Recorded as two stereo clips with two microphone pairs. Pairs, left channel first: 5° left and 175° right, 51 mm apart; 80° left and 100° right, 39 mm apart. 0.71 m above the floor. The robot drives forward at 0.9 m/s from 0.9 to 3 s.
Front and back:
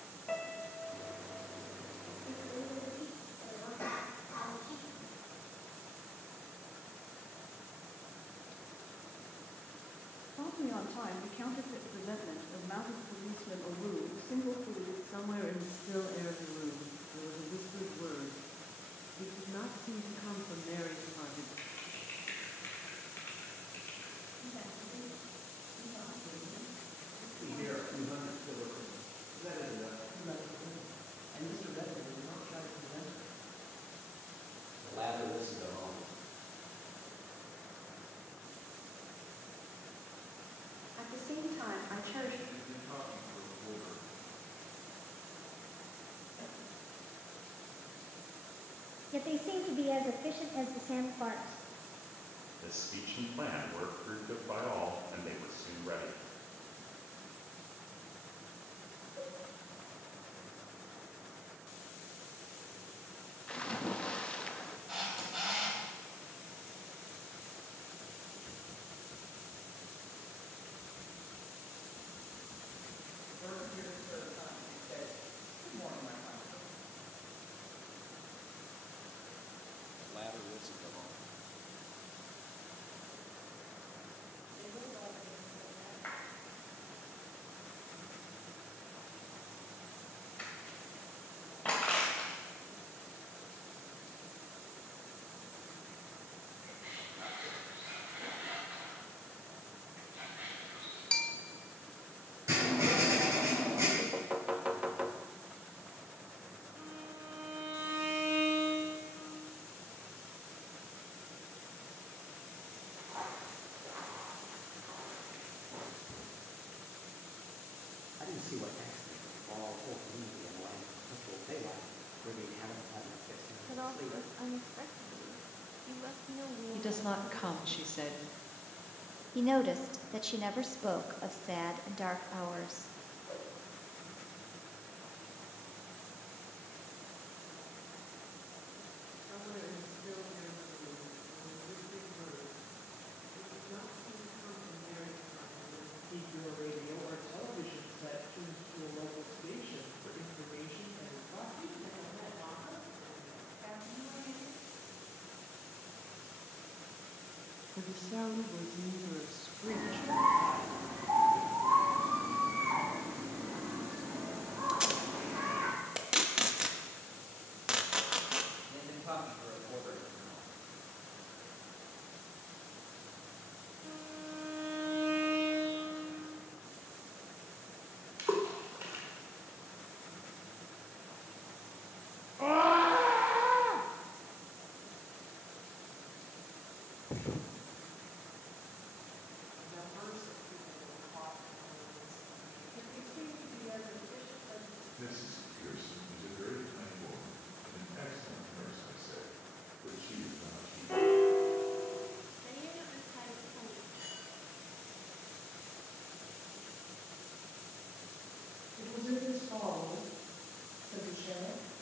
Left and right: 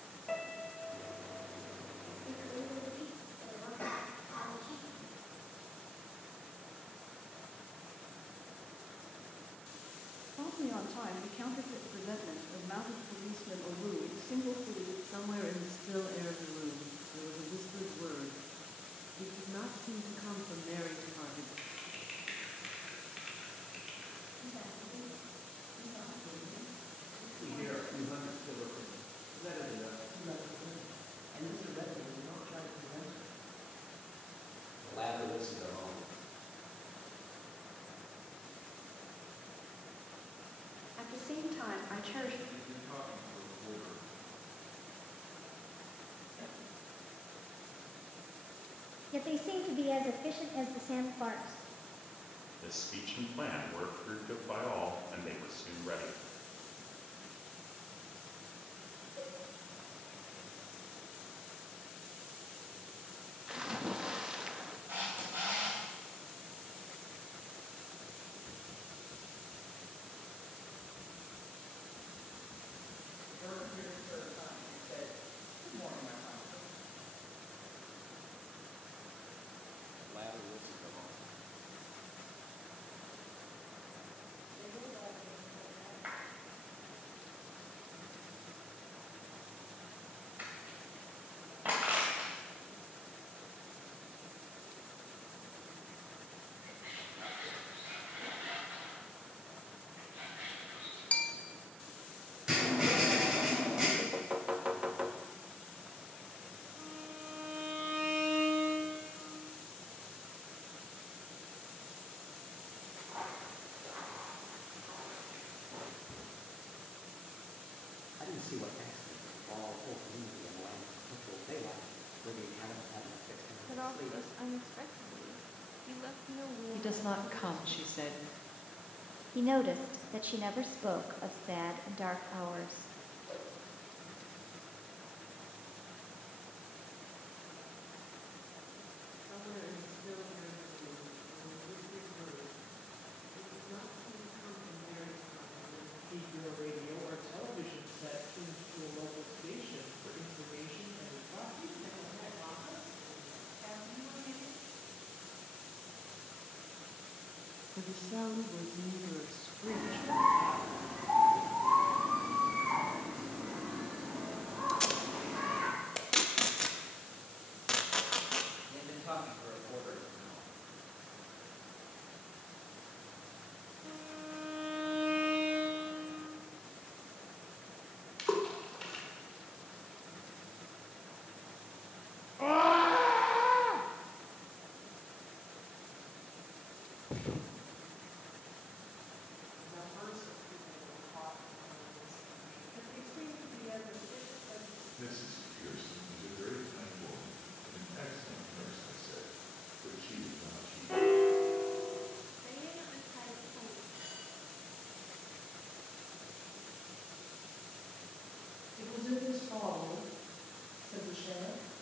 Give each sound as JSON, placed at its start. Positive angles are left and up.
{"t": 0.3, "sound": "a piano", "azimuth_deg": 15, "distance_m": 1.1}
{"t": 2.2, "sound": "a woman speaking", "azimuth_deg": 10, "distance_m": 4.0}
{"t": 3.8, "sound": "a cough", "azimuth_deg": 40, "distance_m": 5.0}
{"t": 10.4, "sound": "a woman speaking", "azimuth_deg": 25, "distance_m": 1.1}
{"t": 15.0, "sound": "a woman speaking", "azimuth_deg": 15, "distance_m": 0.8}
{"t": 21.6, "sound": "typing on a keyboard", "azimuth_deg": -20, "distance_m": 2.0}
{"t": 24.4, "sound": "a woman speaking", "azimuth_deg": 35, "distance_m": 5.0}
{"t": 27.4, "sound": "a man speaking", "azimuth_deg": 140, "distance_m": 2.0}
{"t": 30.1, "sound": "a woman speaking", "azimuth_deg": -75, "distance_m": 4.0}
{"t": 34.8, "sound": "a man speaking", "azimuth_deg": 145, "distance_m": 3.0}
{"t": 41.0, "sound": "a woman speaking", "azimuth_deg": -175, "distance_m": 1.7}
{"t": 42.5, "sound": "a man speaking", "azimuth_deg": -175, "distance_m": 5.0}
{"t": 46.4, "sound": "a snare drum", "azimuth_deg": 25, "distance_m": 3.0}
{"t": 49.1, "sound": "a woman speaking", "azimuth_deg": -145, "distance_m": 0.7}
{"t": 52.6, "sound": "a man speaking", "azimuth_deg": 165, "distance_m": 2.0}
{"t": 59.2, "sound": "a cowbell", "azimuth_deg": 50, "distance_m": 2.5}
{"t": 63.5, "sound": "a splash", "azimuth_deg": -45, "distance_m": 0.6}
{"t": 64.9, "sound": "a camera shutter", "azimuth_deg": -95, "distance_m": 4.0}
{"t": 68.5, "sound": "tapping", "azimuth_deg": -25, "distance_m": 2.0}
{"t": 73.3, "sound": "a man speaking", "azimuth_deg": 45, "distance_m": 3.5}
{"t": 80.0, "sound": "a man speaking", "azimuth_deg": -95, "distance_m": 0.9}
{"t": 84.6, "sound": "a man speaking", "azimuth_deg": 135, "distance_m": 1.8}
{"t": 86.0, "sound": "a clap", "azimuth_deg": -50, "distance_m": 2.5}
{"t": 90.4, "sound": "crushing", "azimuth_deg": -60, "distance_m": 2.5}
{"t": 96.6, "sound": "a squeak", "azimuth_deg": -125, "distance_m": 5.0}
{"t": 101.1, "sound": "a bell", "azimuth_deg": 60, "distance_m": 0.7}
{"t": 102.5, "sound": "writing", "azimuth_deg": -170, "distance_m": 4.5}
{"t": 104.0, "sound": "knocking", "azimuth_deg": -130, "distance_m": 0.7}
{"t": 106.8, "sound": "a violin", "azimuth_deg": -160, "distance_m": 3.5}
{"t": 113.0, "sound": "footsteps", "azimuth_deg": -140, "distance_m": 5.0}
{"t": 116.1, "sound": "a cupboard door", "azimuth_deg": 30, "distance_m": 3.0}
{"t": 118.2, "sound": "a man speaking", "azimuth_deg": 125, "distance_m": 1.8}
{"t": 123.7, "sound": "a woman speaking", "azimuth_deg": -170, "distance_m": 0.8}
{"t": 126.7, "sound": "a woman speaking", "azimuth_deg": 60, "distance_m": 0.9}
{"t": 129.3, "sound": "a woman speaking", "azimuth_deg": -95, "distance_m": 0.7}
{"t": 133.3, "sound": "a whoosh", "azimuth_deg": 15, "distance_m": 1.5}
{"t": 139.2, "sound": "a woman speaking", "azimuth_deg": 120, "distance_m": 2.5}
{"t": 146.0, "sound": "a woman speaking", "azimuth_deg": 5, "distance_m": 1.4}
{"t": 151.6, "sound": "a woman speaking", "azimuth_deg": -145, "distance_m": 5.5}
{"t": 157.8, "sound": "a woman speaking", "azimuth_deg": 85, "distance_m": 0.7}
{"t": 159.7, "sound": "a scream", "azimuth_deg": -175, "distance_m": 5.0}
{"t": 164.7, "sound": "tape being pulled", "azimuth_deg": 120, "distance_m": 0.7}
{"t": 168.7, "sound": "a man speaking", "azimuth_deg": -155, "distance_m": 2.5}
{"t": 173.8, "sound": "a violin", "azimuth_deg": -150, "distance_m": 1.4}
{"t": 178.2, "sound": "a splash", "azimuth_deg": 155, "distance_m": 1.4}
{"t": 182.4, "sound": "a scream", "azimuth_deg": 145, "distance_m": 0.6}
{"t": 187.1, "sound": "a thud", "azimuth_deg": 30, "distance_m": 0.5}
{"t": 189.6, "sound": "a woman speaking", "azimuth_deg": 180, "distance_m": 5.0}
{"t": 192.7, "sound": "a woman speaking", "azimuth_deg": 150, "distance_m": 2.0}
{"t": 195.0, "sound": "a man speaking", "azimuth_deg": 145, "distance_m": 2.5}
{"t": 200.9, "sound": "a piano", "azimuth_deg": 20, "distance_m": 1.1}
{"t": 202.4, "sound": "a woman speaking", "azimuth_deg": 55, "distance_m": 1.4}
{"t": 203.9, "sound": "a clink", "azimuth_deg": -145, "distance_m": 4.0}
{"t": 208.8, "sound": "a woman speaking", "azimuth_deg": 165, "distance_m": 4.0}